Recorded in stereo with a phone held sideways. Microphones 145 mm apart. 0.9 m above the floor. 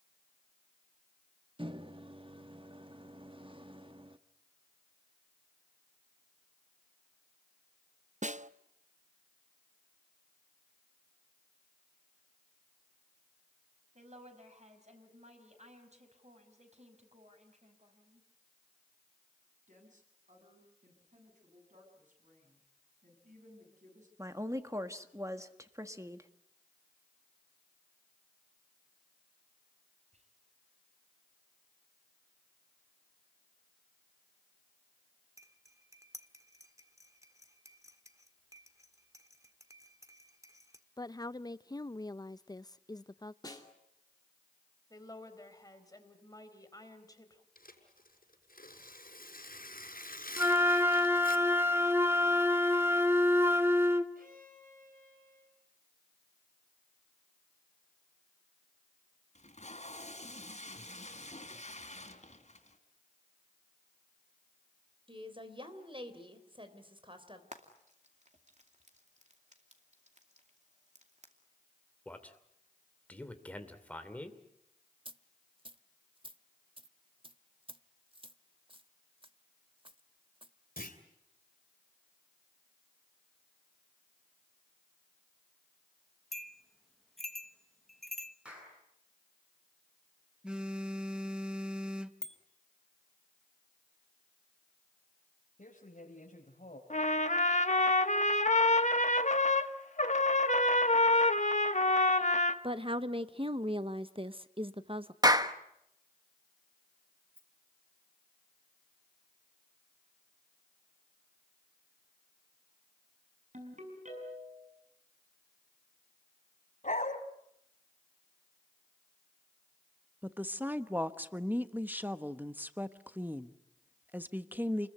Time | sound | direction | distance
1.6 | a microwave | 35° right (ahead or behind) | 1.0 m
8.2 | a snare drum | 55° right (ahead or behind) | 0.7 m
13.9 | a woman speaking | 50° right (ahead or behind) | 5 m
19.7 | a woman speaking | 60° right (ahead or behind) | 8.5 m
24.2 | a woman speaking | 20° right (ahead or behind) | 1.7 m
30.1 | whispering | 55° right (ahead or behind) | 5.5 m
35.4 | cutlery clinking | 20° right (ahead or behind) | 1.5 m
41.0 | a woman speaking | 25° left (ahead or behind) | 0.5 m
43.4 | a snare drum | 30° left (ahead or behind) | 2.5 m
44.9 | a woman speaking | 25° left (ahead or behind) | 3.5 m
47.5 | tearing paper | 80° left | 6.5 m
50.4 | a flute | 15° right (ahead or behind) | 1.3 m
54.1 | a violin | 75° right (ahead or behind) | 5 m
59.4 | tape being pulled | 55° left (ahead or behind) | 3 m
65.1 | a woman speaking | 35° right (ahead or behind) | 3.5 m
67.5 | frying | 55° right (ahead or behind) | 2.5 m
72.0 | a man speaking | 10° left (ahead or behind) | 2.5 m
75.0 | a dropped coin | 35° right (ahead or behind) | 0.9 m
80.8 | a clunk | 80° left | 3 m
86.3 | a bell | centre (ahead or behind) | 1.1 m
88.5 | a clap | 5° right (ahead or behind) | 8.5 m
90.4 | a phone buzzing | 5° right (ahead or behind) | 1.1 m
92.2 | a bicycle bell | 5° left (ahead or behind) | 2.5 m
95.6 | a man speaking | 60° left (ahead or behind) | 4 m
96.9 | a trumpet | 55° left (ahead or behind) | 1.3 m
102.6 | a woman speaking | 40° right (ahead or behind) | 1.0 m
105.2 | a clap | 25° right (ahead or behind) | 1.2 m
107.3 | a rattle | 15° right (ahead or behind) | 4.5 m
113.5 | a ringtone | 55° right (ahead or behind) | 6 m
116.8 | a dog barking | 60° left (ahead or behind) | 2.5 m
120.2 | a woman speaking | 15° right (ahead or behind) | 1.1 m